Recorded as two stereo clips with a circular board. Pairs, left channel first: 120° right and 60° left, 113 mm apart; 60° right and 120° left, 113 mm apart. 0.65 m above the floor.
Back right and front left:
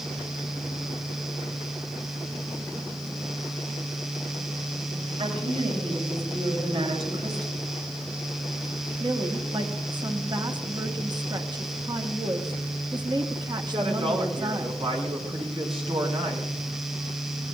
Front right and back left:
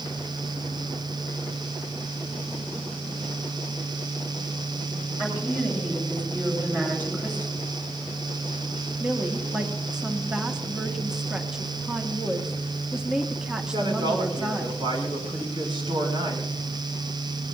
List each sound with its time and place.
5.2 s a woman speaking: 45° left, 8 m
9.0 s a woman speaking: 40° left, 1.2 m
13.7 s a man speaking: 85° left, 4.5 m